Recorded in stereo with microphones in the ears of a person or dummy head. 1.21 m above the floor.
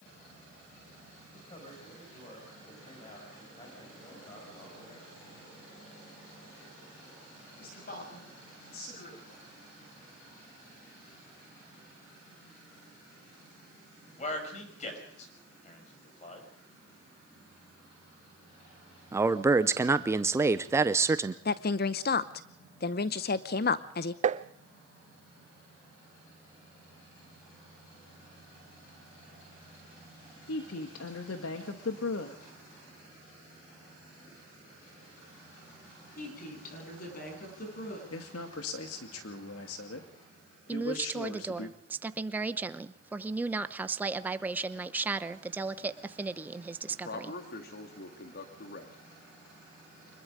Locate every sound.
1.3 s a man speaking: 40° left (ahead or behind), 6 m
7.6 s a man speaking: 50° left (ahead or behind), 6 m
14.2 s a man speaking: 35° left (ahead or behind), 6.5 m
19.1 s a man speaking: 10° right (ahead or behind), 0.7 m
21.4 s a woman speaking: 50° left (ahead or behind), 0.8 m
24.2 s tapping: 35° right (ahead or behind), 0.5 m
30.5 s a woman speaking: 85° left, 1.4 m
36.2 s a woman speaking: 50° left (ahead or behind), 9.5 m
38.1 s a man speaking: 75° left (ahead or behind), 2.5 m
40.7 s a woman speaking: 15° right (ahead or behind), 0.9 m
46.9 s a man speaking: 55° left (ahead or behind), 2.0 m